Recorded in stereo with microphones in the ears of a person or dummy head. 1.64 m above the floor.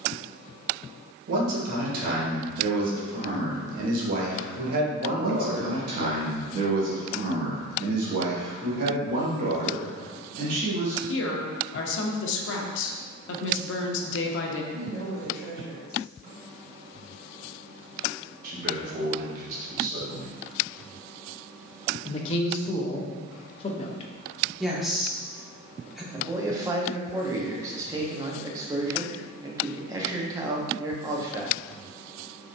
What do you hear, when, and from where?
1.3 s a man speaking: 45° right (ahead or behind), 1.4 m
5.2 s a man speaking: 55° right (ahead or behind), 1.4 m
11.1 s a woman speaking: 70° left (ahead or behind), 0.7 m
14.7 s a woman speaking: 70° right (ahead or behind), 1.5 m
18.4 s a man speaking: 45° right (ahead or behind), 1.3 m
22.1 s a man speaking: 35° left (ahead or behind), 0.6 m
24.6 s a woman speaking: centre (ahead or behind), 0.8 m
26.1 s a man speaking: 15° right (ahead or behind), 0.8 m